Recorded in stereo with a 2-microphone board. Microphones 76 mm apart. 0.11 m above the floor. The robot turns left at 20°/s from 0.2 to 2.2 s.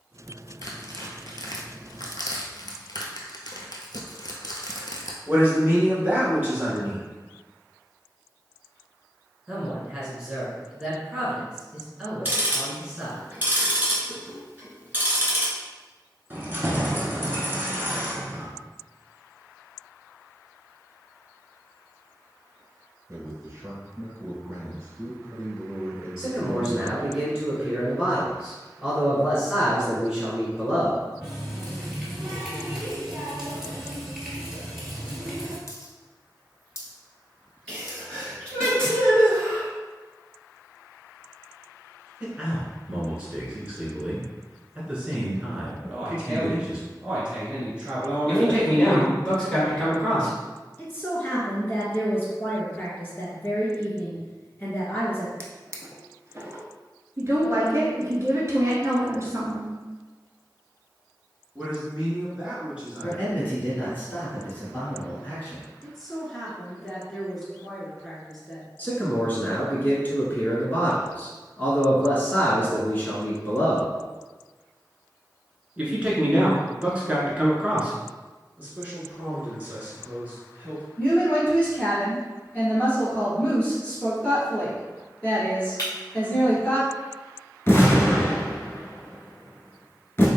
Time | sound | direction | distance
0.6 | tearing paper | 50° left (ahead or behind) | 0.6 m
5.3 | a man speaking | 25° right (ahead or behind) | 1.4 m
9.5 | a man speaking | 10° right (ahead or behind) | 1.5 m
12.2 | ticking | 25° right (ahead or behind) | 1.4 m
16.3 | keys jangling | 25° right (ahead or behind) | 0.9 m
23.1 | a man speaking | 30° right (ahead or behind) | 1.2 m
26.2 | a man speaking | 10° right (ahead or behind) | 1.2 m
31.2 | a running tap | 5° right (ahead or behind) | 1.5 m
35.7 | a dropped coin | 45° left (ahead or behind) | 0.7 m
37.7 | a sneeze | 10° left (ahead or behind) | 1.8 m
42.2 | a man speaking | 15° right (ahead or behind) | 1.2 m
45.8 | a man speaking | 15° right (ahead or behind) | 1.9 m
48.2 | a man speaking | 10° left (ahead or behind) | 1.9 m
50.8 | a woman speaking | 25° left (ahead or behind) | 1.5 m
55.4 | a drawer | 35° right (ahead or behind) | 0.6 m
57.2 | a woman speaking | 40° right (ahead or behind) | 1.4 m
61.5 | a man speaking | 15° right (ahead or behind) | 1.3 m
63.0 | a man speaking | 25° left (ahead or behind) | 1.7 m
65.8 | a woman speaking | 5° left (ahead or behind) | 1.5 m
68.8 | a man speaking | 25° left (ahead or behind) | 1.1 m
75.8 | a man speaking | 15° right (ahead or behind) | 1.1 m
78.6 | a man speaking | 25° right (ahead or behind) | 1.2 m
81.0 | a woman speaking | 15° left (ahead or behind) | 1.5 m
85.8 | breaking glass | 45° left (ahead or behind) | 1.9 m
87.7 | an explosion | 35° left (ahead or behind) | 0.8 m